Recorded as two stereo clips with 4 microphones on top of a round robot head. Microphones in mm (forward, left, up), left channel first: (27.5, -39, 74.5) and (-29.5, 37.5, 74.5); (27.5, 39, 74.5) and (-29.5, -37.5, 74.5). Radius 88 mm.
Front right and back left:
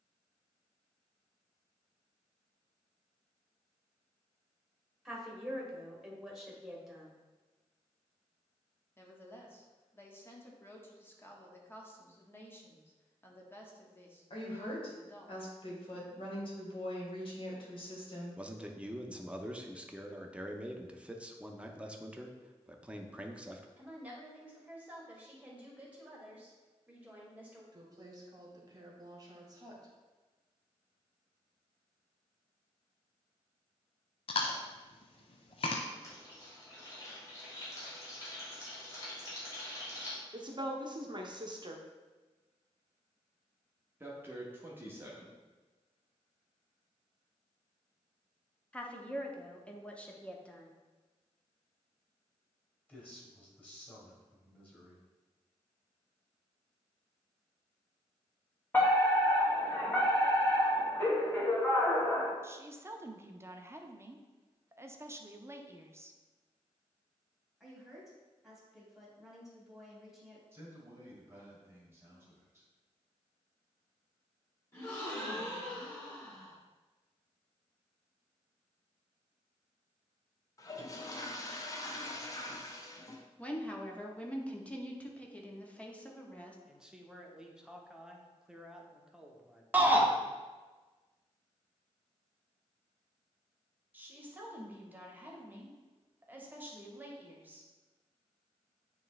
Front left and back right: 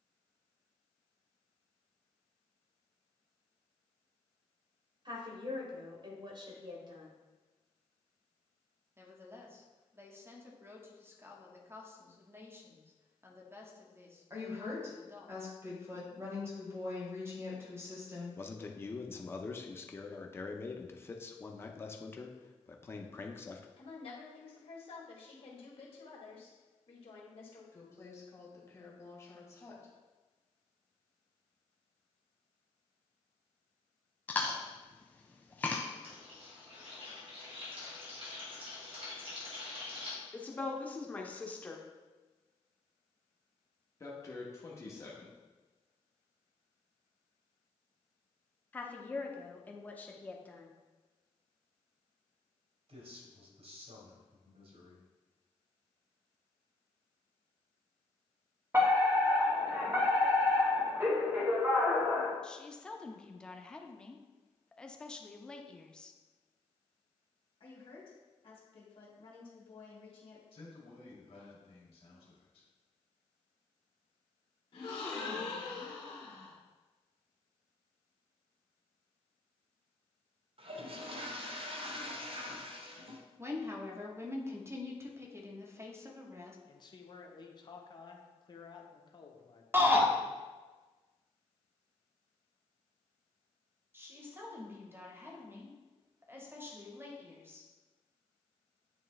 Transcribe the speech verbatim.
half a year ago, and what should he have done? Nevertheless, they sent abroad to discover the customs of nations, and the best of this Are you they learned hurt? in the dark. Asked Bigfoot, running to the boy and reaching out to assist him. Wasn't it you and some others who scared our dairymaid into fits one night last winter by playing pranks after? Emma never thinks of herself if she can do good to others, rejoined Mister To a place called the Père Blanchard's hut. Isabel, this is my sister. Chapter twenty-seven. Half a year ago, and what should he have done? This was the summit of misery. She seldom came down ahead of me, especially of late years. Are you hurt? Asked Bigfoot, running to the boy and reaching out. Send away the bad things out of it. When, however, women continued to picket in the face of arrest and see where it leaves Hawkeye clear out in the cold like She seldom came down ahead of me, especially of late years.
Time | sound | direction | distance
5.0 | a woman speaking | 150° right | 1.5 m
9.0 | a woman speaking | 90° right | 1.3 m
14.3 | a woman speaking | 65° right | 2.5 m
18.4 | a man speaking | 65° left | 0.7 m
23.8 | a woman speaking | 50° left | 2 m
27.7 | a woman speaking | 100° left | 1.8 m
34.3 | chewing | 20° right | 0.6 m
36.0 | frying | 110° right | 2.5 m
40.3 | a woman speaking | 125° left | 1.0 m
44.0 | a man speaking | 80° left | 1.1 m
48.7 | a woman speaking | 5° left | 1.0 m
52.9 | a man speaking | 130° right | 2.5 m
58.7 | a fire alarm | 95° right | 1.8 m
62.4 | a woman speaking | 125° left | 0.7 m
67.6 | a woman speaking | 40° left | 2.5 m
70.5 | a man speaking | 65° left | 2.5 m
74.7 | a gasp | 15° left | 2 m
80.6 | a toilet flushing | 105° right | 0.8 m
83.4 | a woman speaking | 115° right | 1.1 m
86.7 | a man speaking | 45° left | 1.0 m
89.7 | a shout | 175° right | 1.1 m
93.9 | a woman speaking | 175° right | 1.4 m